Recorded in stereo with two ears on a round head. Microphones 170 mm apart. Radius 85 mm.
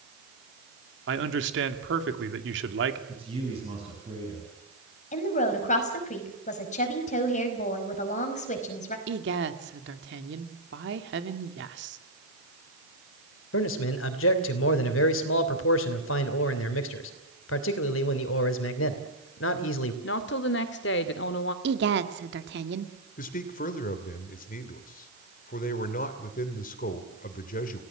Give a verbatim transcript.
I understand perfectly that you should like me. It's you he's most afraid of. In the road across the creek was a chubby tow-haired boy with a long switch in his right. Egad, said D'Artagnan, by heaven, yes. Furnace men object to more than a very small proportion of fine ore in their mixtures, particularly when the ore is magnetic, not easily. Not till the next day did Ono want. Egad, said D'Artagnan. To speak further of them is needless, for they were not within the scope of the Jesuits.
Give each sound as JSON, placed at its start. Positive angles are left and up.
{"t": 1.1, "sound": "a man speaking", "side_deg": -70, "distance_m": 2.5}
{"t": 3.1, "sound": "a man speaking", "side_deg": -30, "distance_m": 6.0}
{"t": 5.1, "sound": "a woman speaking", "side_deg": 40, "distance_m": 5.0}
{"t": 9.1, "sound": "a woman speaking", "side_deg": -65, "distance_m": 2.0}
{"t": 13.5, "sound": "a man speaking", "side_deg": 75, "distance_m": 3.0}
{"t": 20.0, "sound": "a woman speaking", "side_deg": 65, "distance_m": 2.5}
{"t": 21.6, "sound": "a woman speaking", "side_deg": -60, "distance_m": 1.9}
{"t": 23.2, "sound": "a man speaking", "side_deg": 45, "distance_m": 2.5}